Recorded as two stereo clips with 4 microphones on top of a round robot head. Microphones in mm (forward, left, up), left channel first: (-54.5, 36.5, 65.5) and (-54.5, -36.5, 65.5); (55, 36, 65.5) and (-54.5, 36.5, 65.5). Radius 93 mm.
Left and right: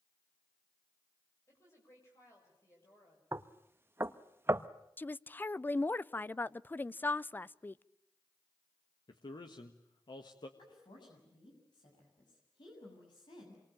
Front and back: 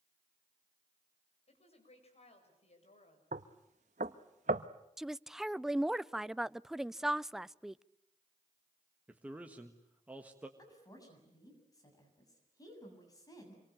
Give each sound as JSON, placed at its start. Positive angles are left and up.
{"t": 1.5, "sound": "a woman speaking", "azimuth_deg": 30, "distance_m": 6.5}
{"t": 3.3, "sound": "knocking", "azimuth_deg": -145, "distance_m": 0.8}
{"t": 5.0, "sound": "a woman speaking", "azimuth_deg": 95, "distance_m": 0.5}
{"t": 9.1, "sound": "a man speaking", "azimuth_deg": 105, "distance_m": 1.6}
{"t": 10.6, "sound": "a woman speaking", "azimuth_deg": 60, "distance_m": 7.0}